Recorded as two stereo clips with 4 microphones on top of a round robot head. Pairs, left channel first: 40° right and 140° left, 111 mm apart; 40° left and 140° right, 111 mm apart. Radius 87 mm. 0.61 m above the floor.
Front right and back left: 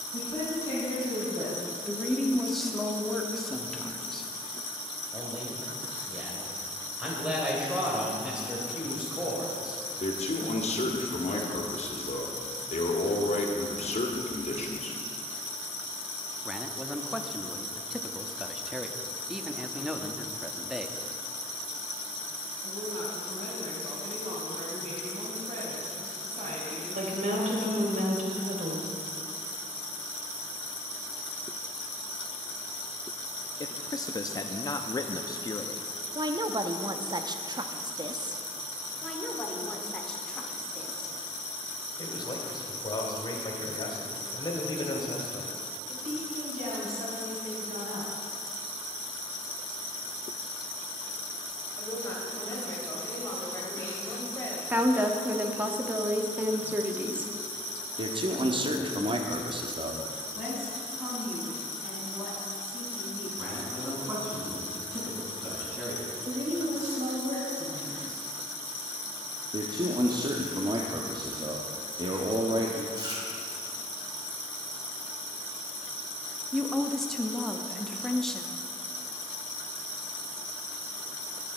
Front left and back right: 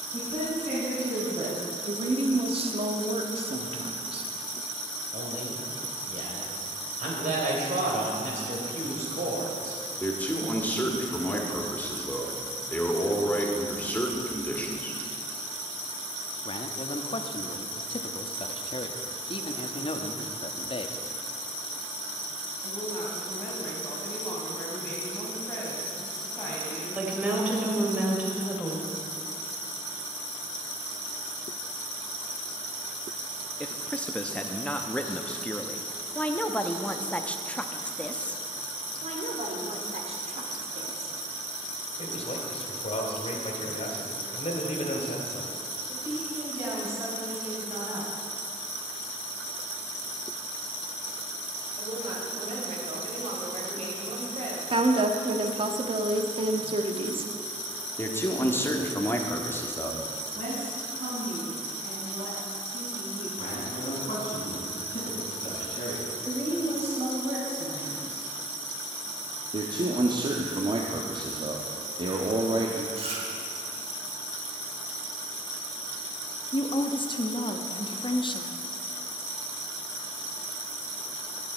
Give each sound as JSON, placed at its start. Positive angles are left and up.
{"t": 0.1, "sound": "a woman speaking", "azimuth_deg": -95, "distance_m": 4.0}
{"t": 1.9, "sound": "a woman speaking", "azimuth_deg": -130, "distance_m": 1.3}
{"t": 5.1, "sound": "a man speaking", "azimuth_deg": -140, "distance_m": 3.0}
{"t": 10.0, "sound": "a man speaking", "azimuth_deg": -35, "distance_m": 1.9}
{"t": 16.4, "sound": "a man speaking", "azimuth_deg": 55, "distance_m": 0.9}
{"t": 22.6, "sound": "a woman speaking", "azimuth_deg": 115, "distance_m": 4.5}
{"t": 26.9, "sound": "a woman speaking", "azimuth_deg": 145, "distance_m": 2.5}
{"t": 33.6, "sound": "a man speaking", "azimuth_deg": -30, "distance_m": 0.6}
{"t": 36.1, "sound": "a woman speaking", "azimuth_deg": 115, "distance_m": 0.8}
{"t": 39.0, "sound": "a woman speaking", "azimuth_deg": -125, "distance_m": 2.0}
{"t": 42.0, "sound": "a man speaking", "azimuth_deg": 10, "distance_m": 1.9}
{"t": 45.9, "sound": "a woman speaking", "azimuth_deg": 155, "distance_m": 4.0}
{"t": 51.8, "sound": "a woman speaking", "azimuth_deg": -105, "distance_m": 3.5}
{"t": 54.7, "sound": "a woman speaking", "azimuth_deg": -150, "distance_m": 1.2}
{"t": 58.0, "sound": "a man speaking", "azimuth_deg": 110, "distance_m": 1.2}
{"t": 60.3, "sound": "a woman speaking", "azimuth_deg": -135, "distance_m": 5.0}
{"t": 63.4, "sound": "a man speaking", "azimuth_deg": 80, "distance_m": 5.0}
{"t": 66.2, "sound": "a woman speaking", "azimuth_deg": 150, "distance_m": 4.5}
{"t": 69.5, "sound": "a man speaking", "azimuth_deg": 180, "distance_m": 1.0}
{"t": 73.0, "sound": "chewing", "azimuth_deg": -170, "distance_m": 3.0}
{"t": 76.5, "sound": "a woman speaking", "azimuth_deg": 45, "distance_m": 1.0}